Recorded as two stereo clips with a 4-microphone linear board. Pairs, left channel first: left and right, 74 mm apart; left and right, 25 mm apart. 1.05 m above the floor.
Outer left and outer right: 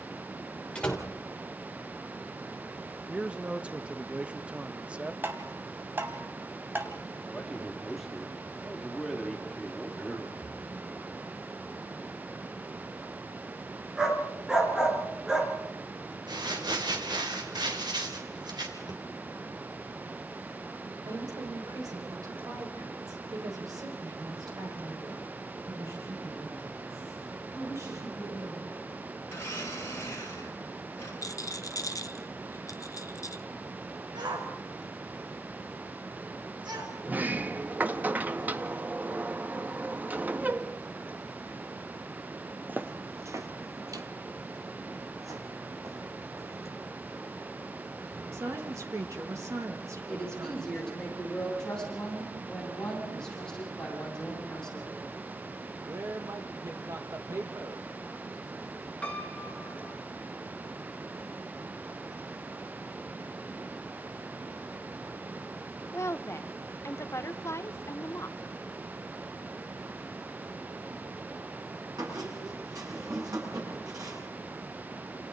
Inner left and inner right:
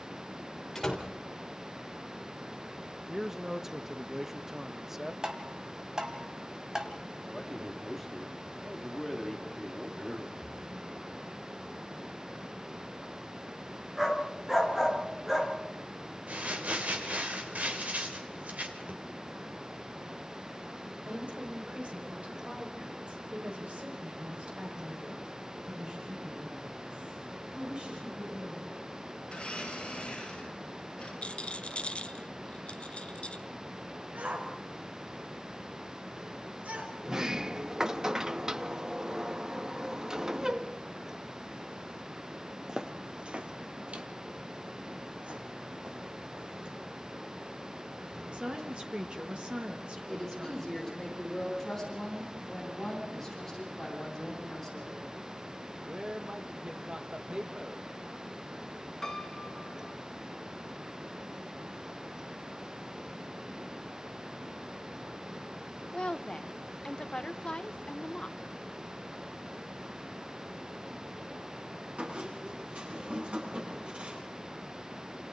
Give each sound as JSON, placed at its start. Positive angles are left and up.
{"t": 0.8, "sound": "a door slam", "side_deg": 15, "distance_m": 3.0}
{"t": 3.1, "sound": "a man speaking", "side_deg": -15, "distance_m": 0.7}
{"t": 5.2, "sound": "tapping", "side_deg": -30, "distance_m": 2.5}
{"t": 7.3, "sound": "a man speaking", "side_deg": 0, "distance_m": 2.5}
{"t": 10.4, "sound": "a splash", "side_deg": -75, "distance_m": 4.0}
{"t": 14.0, "sound": "a dog barking", "side_deg": -10, "distance_m": 4.5}
{"t": 16.3, "sound": "crumpling", "side_deg": -75, "distance_m": 3.5}
{"t": 21.1, "sound": "a woman speaking", "side_deg": -55, "distance_m": 5.5}
{"t": 25.7, "sound": "a woman speaking", "side_deg": -45, "distance_m": 6.0}
{"t": 29.3, "sound": "a blender", "side_deg": 35, "distance_m": 8.0}
{"t": 31.2, "sound": "a rattle", "side_deg": 50, "distance_m": 1.1}
{"t": 34.1, "sound": "a shout", "side_deg": -80, "distance_m": 4.0}
{"t": 37.0, "sound": "a sliding door", "side_deg": -25, "distance_m": 0.8}
{"t": 42.7, "sound": "footsteps", "side_deg": -25, "distance_m": 1.5}
{"t": 48.3, "sound": "a woman speaking", "side_deg": -45, "distance_m": 1.6}
{"t": 50.1, "sound": "a woman speaking", "side_deg": 10, "distance_m": 9.5}
{"t": 55.8, "sound": "a man speaking", "side_deg": -40, "distance_m": 1.5}
{"t": 59.0, "sound": "a piano", "side_deg": 15, "distance_m": 2.0}
{"t": 65.9, "sound": "a woman speaking", "side_deg": 40, "distance_m": 0.6}
{"t": 72.0, "sound": "a squeak", "side_deg": -55, "distance_m": 8.5}